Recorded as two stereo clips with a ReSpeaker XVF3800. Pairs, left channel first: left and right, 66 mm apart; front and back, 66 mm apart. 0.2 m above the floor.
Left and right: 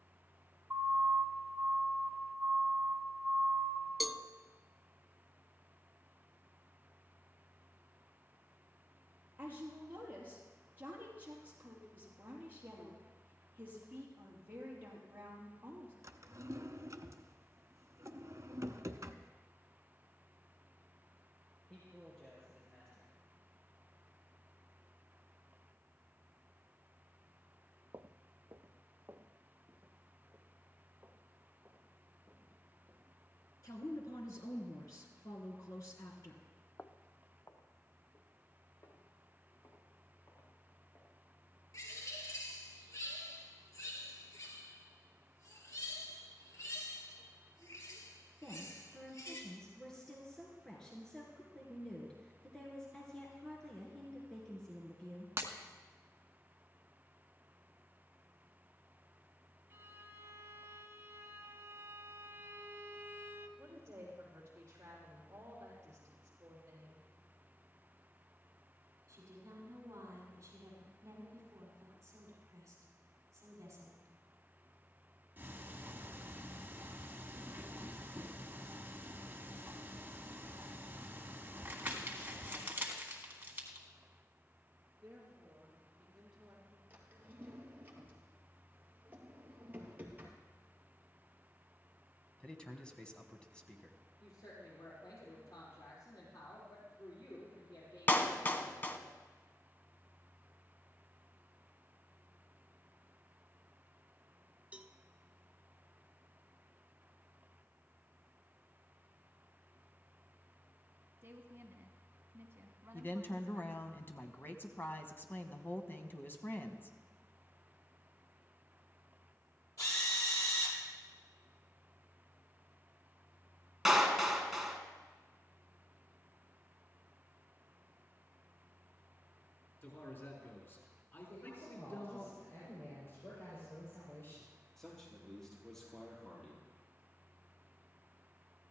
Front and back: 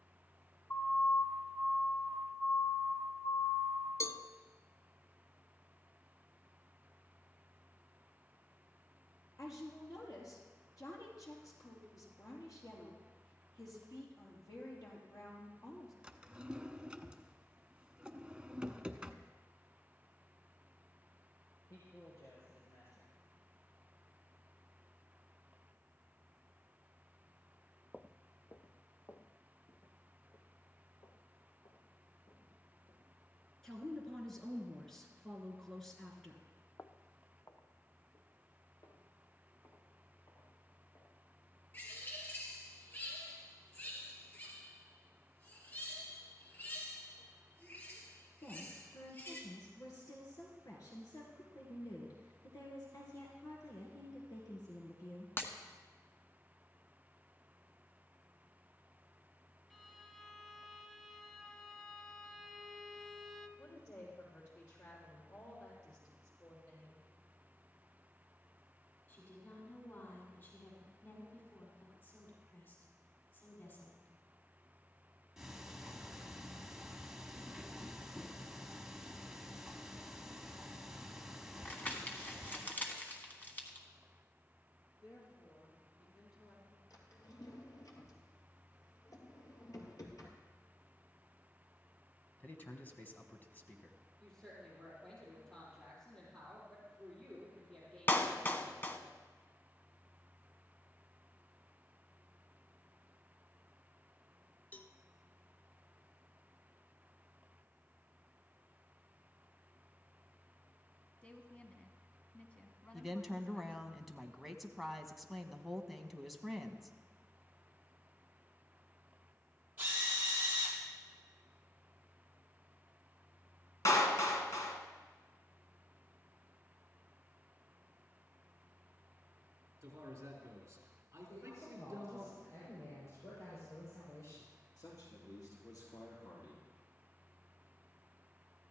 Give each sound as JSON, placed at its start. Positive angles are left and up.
{"t": 0.7, "sound": "a siren", "azimuth_deg": -30, "distance_m": 4.0}
{"t": 4.0, "sound": "a cowbell", "azimuth_deg": 0, "distance_m": 0.5}
{"t": 9.4, "sound": "a woman speaking", "azimuth_deg": -25, "distance_m": 5.0}
{"t": 16.0, "sound": "a drawer", "azimuth_deg": -105, "distance_m": 0.7}
{"t": 21.7, "sound": "a man speaking", "azimuth_deg": 10, "distance_m": 3.5}
{"t": 27.9, "sound": "footsteps", "azimuth_deg": -80, "distance_m": 0.7}
{"t": 33.6, "sound": "a woman speaking", "azimuth_deg": 85, "distance_m": 2.5}
{"t": 36.8, "sound": "footsteps", "azimuth_deg": 35, "distance_m": 0.7}
{"t": 41.7, "sound": "a bird", "azimuth_deg": 60, "distance_m": 2.5}
{"t": 48.4, "sound": "a woman speaking", "azimuth_deg": 10, "distance_m": 3.0}
{"t": 55.4, "sound": "breaking glass", "azimuth_deg": -45, "distance_m": 1.3}
{"t": 59.7, "sound": "a violin", "azimuth_deg": -85, "distance_m": 0.9}
{"t": 63.6, "sound": "a woman speaking", "azimuth_deg": -40, "distance_m": 6.5}
{"t": 69.1, "sound": "a woman speaking", "azimuth_deg": -50, "distance_m": 7.5}
{"t": 75.4, "sound": "ticking", "azimuth_deg": -100, "distance_m": 1.1}
{"t": 81.7, "sound": "crumpling", "azimuth_deg": -45, "distance_m": 1.7}
{"t": 85.0, "sound": "a woman speaking", "azimuth_deg": -15, "distance_m": 6.0}
{"t": 86.9, "sound": "a drawer", "azimuth_deg": -30, "distance_m": 2.0}
{"t": 92.4, "sound": "a man speaking", "azimuth_deg": 25, "distance_m": 1.2}
{"t": 94.2, "sound": "a woman speaking", "azimuth_deg": 80, "distance_m": 6.0}
{"t": 98.1, "sound": "a clap", "azimuth_deg": 45, "distance_m": 1.0}
{"t": 104.7, "sound": "a cowbell", "azimuth_deg": -40, "distance_m": 0.9}
{"t": 111.2, "sound": "a woman speaking", "azimuth_deg": -60, "distance_m": 1.3}
{"t": 112.9, "sound": "a woman speaking", "azimuth_deg": 95, "distance_m": 1.1}
{"t": 119.8, "sound": "a drill", "azimuth_deg": 120, "distance_m": 4.5}
{"t": 123.8, "sound": "a clap", "azimuth_deg": -5, "distance_m": 1.5}
{"t": 129.8, "sound": "a man speaking", "azimuth_deg": 140, "distance_m": 5.0}
{"t": 131.3, "sound": "a man speaking", "azimuth_deg": 35, "distance_m": 7.0}
{"t": 134.8, "sound": "a man speaking", "azimuth_deg": 5, "distance_m": 5.0}